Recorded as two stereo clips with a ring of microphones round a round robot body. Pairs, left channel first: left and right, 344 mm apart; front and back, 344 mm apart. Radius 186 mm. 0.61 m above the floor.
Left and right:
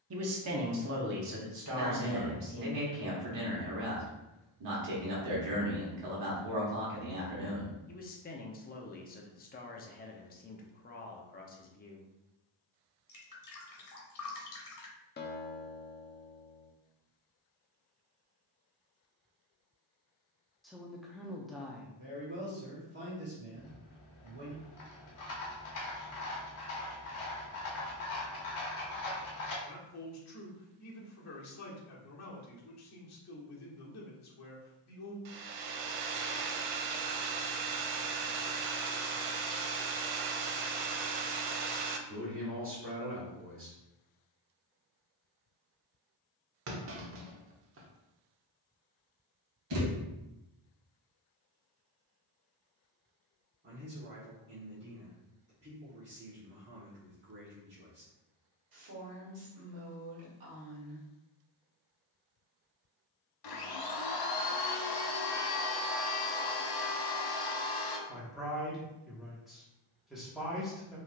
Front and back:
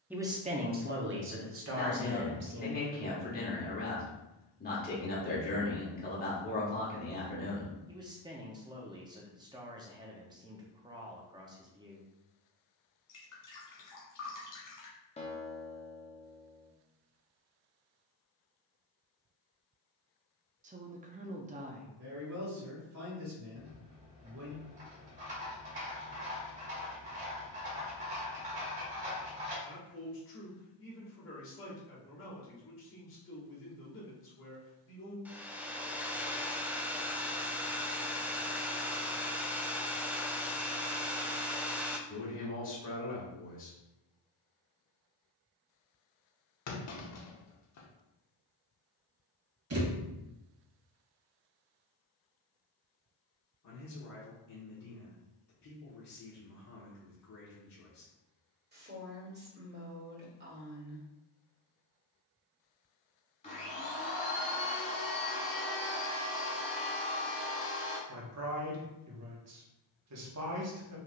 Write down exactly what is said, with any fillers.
He was spinning slowly so that the Well, stars you know, ahead of him they seemed made camp for dinner and a rest, not taking up their journey until about four o'clock in the afternoon. He was spinning slowly so that the stars ahead of him seemed to crawl across his view. So when the colonel died, Very well, sir. Find this man. And when That holds true even for very slight abnormalities, which seem still within the limits where the old Good him all sprouted up, boys. On his arrival in Medina, the people received Muhammad with great rejoicing. Forms mode on. My pride, he writes, despised that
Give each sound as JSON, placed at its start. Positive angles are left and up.
{"t": 0.1, "sound": "a man speaking", "azimuth_deg": -95, "distance_m": 0.8}
{"t": 1.7, "sound": "a man speaking", "azimuth_deg": -60, "distance_m": 1.4}
{"t": 7.9, "sound": "a man speaking", "azimuth_deg": 115, "distance_m": 0.6}
{"t": 13.1, "sound": "dripping", "azimuth_deg": 50, "distance_m": 1.5}
{"t": 15.2, "sound": "a guitar", "azimuth_deg": 60, "distance_m": 0.7}
{"t": 20.6, "sound": "a woman speaking", "azimuth_deg": 180, "distance_m": 0.5}
{"t": 22.0, "sound": "a man speaking", "azimuth_deg": -150, "distance_m": 2.0}
{"t": 23.5, "sound": "a rattle", "azimuth_deg": 120, "distance_m": 1.3}
{"t": 29.6, "sound": "a man speaking", "azimuth_deg": 50, "distance_m": 1.6}
{"t": 35.2, "sound": "a hair dryer", "azimuth_deg": -95, "distance_m": 0.5}
{"t": 42.1, "sound": "a man speaking", "azimuth_deg": -45, "distance_m": 2.0}
{"t": 46.7, "sound": "a clunk", "azimuth_deg": -40, "distance_m": 1.0}
{"t": 49.7, "sound": "a thud", "azimuth_deg": -130, "distance_m": 1.8}
{"t": 53.6, "sound": "a man speaking", "azimuth_deg": -35, "distance_m": 1.3}
{"t": 58.7, "sound": "a woman speaking", "azimuth_deg": -120, "distance_m": 2.0}
{"t": 63.4, "sound": "a blender", "azimuth_deg": 75, "distance_m": 1.1}
{"t": 68.1, "sound": "a man speaking", "azimuth_deg": 180, "distance_m": 1.2}